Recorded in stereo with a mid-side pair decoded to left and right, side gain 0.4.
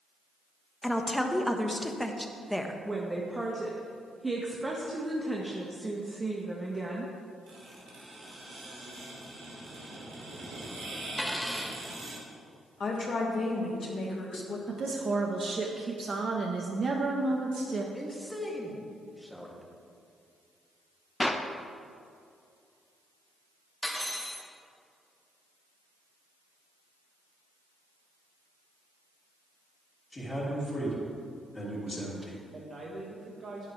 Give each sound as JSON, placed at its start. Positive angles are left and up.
{"t": 0.8, "sound": "a woman speaking", "azimuth_deg": 10, "distance_m": 1.3}
{"t": 2.9, "sound": "a woman speaking", "azimuth_deg": -25, "distance_m": 1.5}
{"t": 7.5, "sound": "a squeak", "azimuth_deg": -70, "distance_m": 2.5}
{"t": 11.2, "sound": "a dropped coin", "azimuth_deg": 15, "distance_m": 2.5}
{"t": 12.8, "sound": "a woman speaking", "azimuth_deg": 50, "distance_m": 1.8}
{"t": 14.7, "sound": "a woman speaking", "azimuth_deg": -50, "distance_m": 1.1}
{"t": 17.9, "sound": "a man speaking", "azimuth_deg": -5, "distance_m": 2.5}
{"t": 21.2, "sound": "a clap", "azimuth_deg": 25, "distance_m": 0.8}
{"t": 23.8, "sound": "cutlery clinking", "azimuth_deg": -10, "distance_m": 3.5}
{"t": 30.1, "sound": "a man speaking", "azimuth_deg": 30, "distance_m": 3.0}
{"t": 32.5, "sound": "a woman speaking", "azimuth_deg": -50, "distance_m": 1.7}